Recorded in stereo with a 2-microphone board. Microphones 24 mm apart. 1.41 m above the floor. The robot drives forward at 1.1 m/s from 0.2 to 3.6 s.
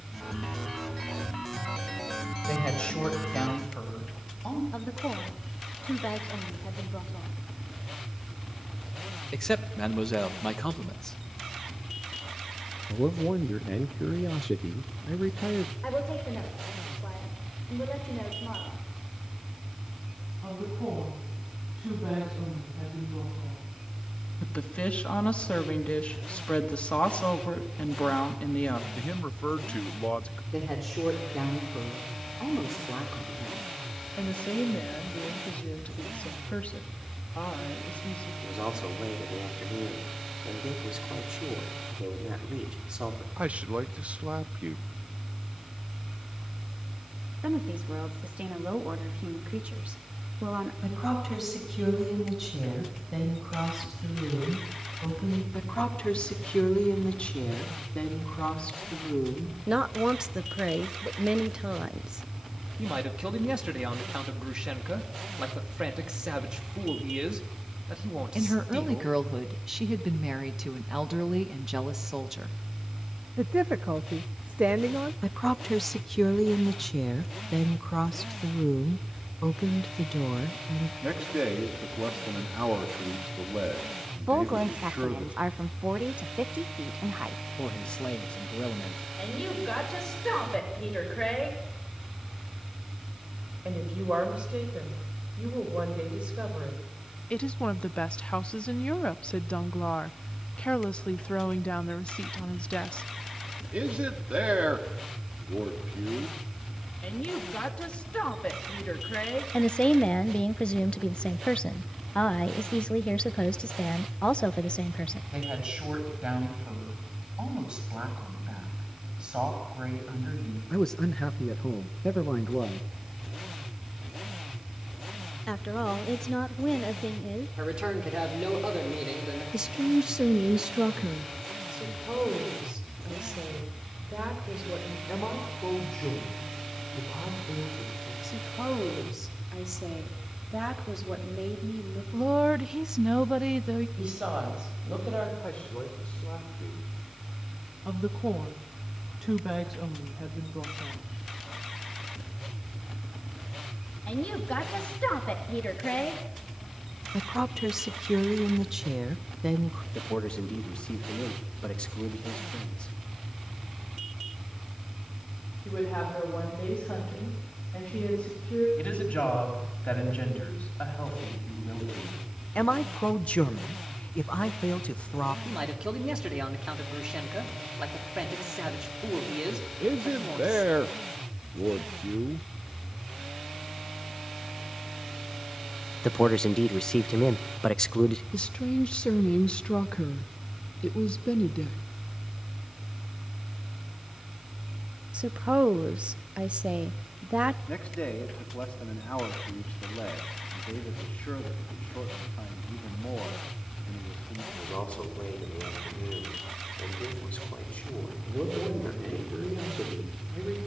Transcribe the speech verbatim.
They had short down fur. Of the core, two bags only had been brought home. Accept, mademoiselle, my compliments. Full of wonder and curiosity, I retired. I will take the notes, Squire, and will let you know tomorrow. Of the core, two bags only had been brought home. Put the fish on a serving dish, spread the sauce over it, and brown in the oven. The hymn referred to Laud's. They had short down fur, almost black on the head. And the same man being presumed to be the same person. I is easy. It was also late in the afternoon, and Dick was quite sure they would not reach Sulphur. I should like to slap you. Some of these worlds sustain a low order of human creatures. Well, on I propped her securely in the chair, then crossed the room, opened. I propped her securely in the chair, then crossed the room. Not once the praise, but many times. He might have killed him yesterday on account of Grushenka, like the frantic, savage fool he is. But he won't In her steal. Early girlhood, she had been married to an elderly and jealous soldier. The difficulty, standing on? I propped her securely in the chair, then crossed the room, opened the door, and... Next day, it took less than an hour to reach the ledge. Full-grown Ephraimims are from forty to fifty feet in height. Or his slaves and gorilla men. And you've got to stop it, Peter Craig. And if you are mistaken, you will one day discover it. It is one of the best houses in Europe, said Danglars, carelessly throwing down the receipt on his desk. Is it there, Ward Pugh? And you've got to stop it, Peter Craig. And the same man being presumed to be the same person, I is easily here supposed to stand also for the same person. They had short down fur, almost black on the back, soft gray underneath. I was unhappy at home, never mind why. After all, it's not when a thing is. Her return could have no other meaning than... The strange surname struck her. Suppose, I say, that was what you... Am I pro-Joey? If I fail to... Suppose, I say, that was what made me live... Lord, he's nobody, though... Besides, look at our... I should like to slap you. Of the corn, two bags only had been brought home. And you've got to stop it, Peter Craig. I propped her securely in the chair, then... The porters indeed received him in, but excluded his friends. She would have her one day's hunting, and she had secured... It is a job that engenders a healthy humility. Am I pro-German if I fail to throb... He might have killed him yesterday on account of Grushenka, like the frantic, savage fool he is. Is it there, Lord Pugh? The porters indeed received him in, but excluded... The strange surname struck her. It was Benedek. Suppose, I say, that... Next day, it took less than an hour to reach the ledge, and David was sure that he could shorten the time even more than he was pleased. It was also late in the afternoon, and Dick was quite sure. Full of wonder and curiosity, I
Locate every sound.
2.5 s a woman speaking: 45° left (ahead or behind), 5.5 m; by 4.6 s 40° left (ahead or behind), 6.5 m
4.7 s a woman speaking: 80° left, 3 m
9.3 s a man speaking: 20° left (ahead or behind), 1.4 m
12.9 s a man speaking: centre (ahead or behind), 0.8 m
15.8 s a woman speaking: 35° left (ahead or behind), 4.5 m
20.4 s a woman speaking: 40° right (ahead or behind), 9.5 m
24.4 s a woman speaking: 65° left (ahead or behind), 2.5 m
28.9 s a man speaking: 60° left (ahead or behind), 0.7 m
30.5 s a woman speaking: centre (ahead or behind), 3.5 m
34.2 s a woman speaking: 80° left, 3 m
38.4 s a man speaking: 50° right (ahead or behind), 4.5 m
43.4 s a man speaking: 65° right (ahead or behind), 0.7 m
47.4 s a woman speaking: 75° right (ahead or behind), 3 m
50.8 s a woman speaking: 10° right (ahead or behind), 6.5 m
55.5 s a woman speaking: 55° left (ahead or behind), 4 m
59.7 s a woman speaking: 30° right (ahead or behind), 1.0 m
62.8 s a man speaking: 35° right (ahead or behind), 3 m
68.3 s a woman speaking: 15° right (ahead or behind), 1.3 m
73.4 s a woman speaking: 85° right, 0.5 m
75.2 s a woman speaking: 10° left (ahead or behind), 0.8 m
81.0 s a man speaking: 50° right (ahead or behind), 3 m
84.3 s a woman speaking: 70° right (ahead or behind), 0.8 m
87.6 s a man speaking: 50° left (ahead or behind), 1.6 m
89.2 s a woman speaking: 20° left (ahead or behind), 7.5 m
93.7 s a woman speaking: 55° right (ahead or behind), 6 m
97.3 s a woman speaking: 50° left (ahead or behind), 0.6 m
103.7 s a man speaking: 75° right (ahead or behind), 2.5 m
107.0 s a woman speaking: 60° left (ahead or behind), 2.5 m
109.5 s a woman speaking: 50° left (ahead or behind), 1.2 m
115.3 s a woman speaking: 45° right (ahead or behind), 10 m
120.7 s a man speaking: 25° left (ahead or behind), 1.2 m
125.5 s a woman speaking: 25° left (ahead or behind), 1.0 m
127.6 s a man speaking: 45° right (ahead or behind), 5 m
129.5 s a woman speaking: 35° right (ahead or behind), 1.5 m
131.7 s a woman speaking: 40° right (ahead or behind), 5.5 m
135.1 s a man speaking: 20° left (ahead or behind), 5 m
138.2 s a woman speaking: 15° right (ahead or behind), 3.5 m
142.1 s a woman speaking: 25° right (ahead or behind), 0.8 m
144.0 s a woman speaking: 45° right (ahead or behind), 9 m
145.4 s a man speaking: 60° left (ahead or behind), 4 m
147.8 s a woman speaking: 25° right (ahead or behind), 1.8 m
154.1 s a woman speaking: 65° left (ahead or behind), 2.5 m
157.1 s a woman speaking: 20° right (ahead or behind), 1.1 m
159.9 s a man speaking: 50° left (ahead or behind), 2.5 m
165.7 s a woman speaking: 50° left (ahead or behind), 8 m
168.8 s a woman speaking: 70° left (ahead or behind), 9 m
172.6 s a man speaking: 75° left (ahead or behind), 1.1 m
175.4 s a man speaking: 35° right (ahead or behind), 3.5 m
179.8 s a man speaking: 85° right, 0.6 m
186.0 s a man speaking: 30° left (ahead or behind), 0.7 m
188.3 s a woman speaking: 55° left (ahead or behind), 1.2 m
195.1 s a woman speaking: 55° right (ahead or behind), 0.8 m
197.7 s a man speaking: 75° left (ahead or behind), 3 m
204.5 s a man speaking: 75° left (ahead or behind), 6.5 m
208.3 s a man speaking: 20° right (ahead or behind), 4 m